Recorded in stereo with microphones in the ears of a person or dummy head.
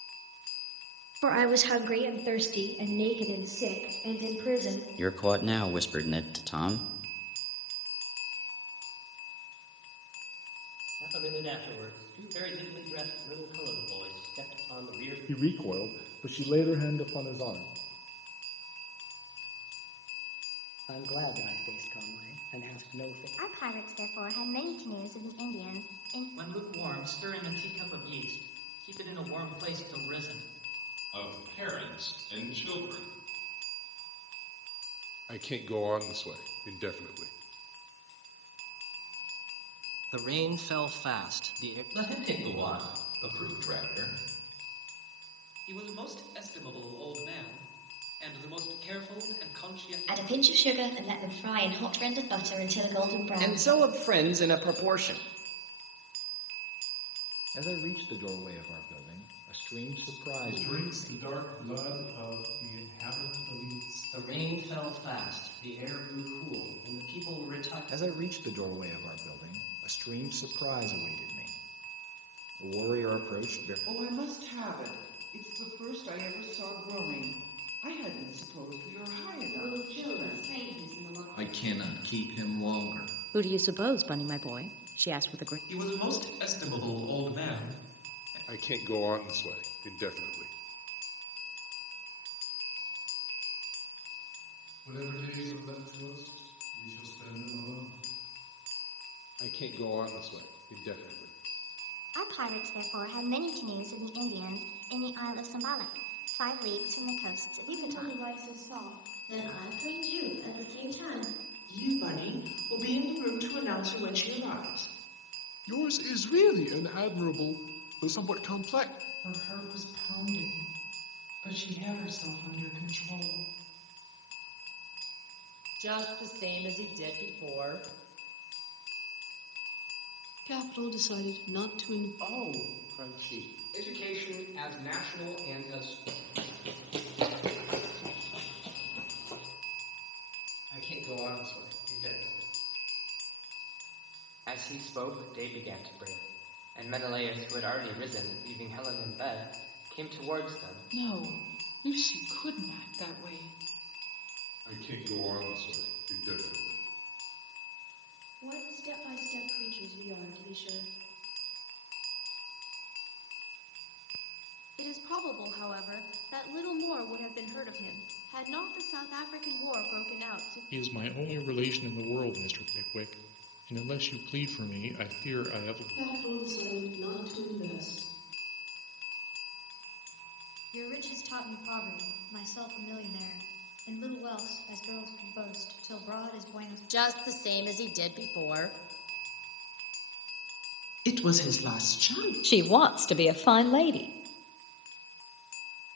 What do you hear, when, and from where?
1.2 s a woman speaking: 70° right (ahead or behind), 0.9 m; by 4.9 s 10° right (ahead or behind), 2.5 m
5.0 s a man speaking: 5° left (ahead or behind), 0.6 m
11.0 s a man speaking: 40° right (ahead or behind), 3 m
15.3 s a man speaking: 15° left (ahead or behind), 0.8 m
20.9 s a man speaking: 40° left (ahead or behind), 1.1 m
23.4 s a woman speaking: 50° left (ahead or behind), 0.9 m
26.4 s a man speaking: 80° right, 3.5 m
31.1 s a man speaking: 30° left (ahead or behind), 8 m
35.3 s a man speaking: centre (ahead or behind), 0.7 m
40.1 s a man speaking: 85° right, 0.6 m
41.9 s a man speaking: 65° right (ahead or behind), 4.5 m
45.7 s a man speaking: 5° left (ahead or behind), 3.5 m
50.1 s a woman speaking: 35° right (ahead or behind), 2.5 m
53.4 s a man speaking: 45° right (ahead or behind), 0.7 m
57.5 s a man speaking: 10° left (ahead or behind), 1.0 m
60.5 s a man speaking: 20° left (ahead or behind), 7 m
64.1 s a man speaking: 25° left (ahead or behind), 6.5 m
67.9 s a man speaking: 50° right (ahead or behind), 1.2 m
73.9 s a woman speaking: 35° right (ahead or behind), 2.0 m
79.5 s a woman speaking: 30° right (ahead or behind), 3 m
81.3 s a man speaking: 60° left (ahead or behind), 1.5 m
83.3 s a woman speaking: 10° right (ahead or behind), 0.6 m
85.7 s a man speaking: 85° left, 2.5 m
88.5 s a man speaking: 20° left (ahead or behind), 0.9 m
94.8 s a man speaking: 25° left (ahead or behind), 8.5 m
99.4 s a man speaking: 60° left (ahead or behind), 1.0 m
102.2 s a woman speaking: 85° right, 1.2 m
107.7 s a woman speaking: 40° right (ahead or behind), 3 m
109.3 s a woman speaking: 65° left (ahead or behind), 6 m
111.7 s a woman speaking: 55° left (ahead or behind), 5 m
115.7 s a man speaking: 85° left, 0.8 m
119.2 s a woman speaking: 30° left (ahead or behind), 6 m
125.8 s a woman speaking: 45° right (ahead or behind), 1.6 m
130.5 s a woman speaking: 70° left (ahead or behind), 1.0 m
132.2 s a woman speaking: 15° right (ahead or behind), 2.0 m
133.7 s a man speaking: 30° left (ahead or behind), 6 m
136.1 s running footsteps: 40° right (ahead or behind), 1.8 m; by 139.4 s 15° left (ahead or behind), 1.8 m
140.7 s a man speaking: 25° left (ahead or behind), 8.5 m
144.5 s a man speaking: 20° right (ahead or behind), 2.5 m
150.9 s a woman speaking: 30° left (ahead or behind), 1.6 m
154.7 s a man speaking: 70° right (ahead or behind), 3 m
158.4 s a woman speaking: 45° right (ahead or behind), 4.5 m
164.8 s a woman speaking: 70° left (ahead or behind), 1.1 m
170.7 s a man speaking: 45° left (ahead or behind), 0.8 m
175.9 s a woman speaking: 65° left (ahead or behind), 4 m
180.7 s a woman speaking: 70° left (ahead or behind), 1.8 m
186.9 s a woman speaking: 70° left (ahead or behind), 0.8 m
191.1 s a woman speaking: 70° left (ahead or behind), 1.5 m
192.4 s a woman speaking: 35° left (ahead or behind), 0.5 m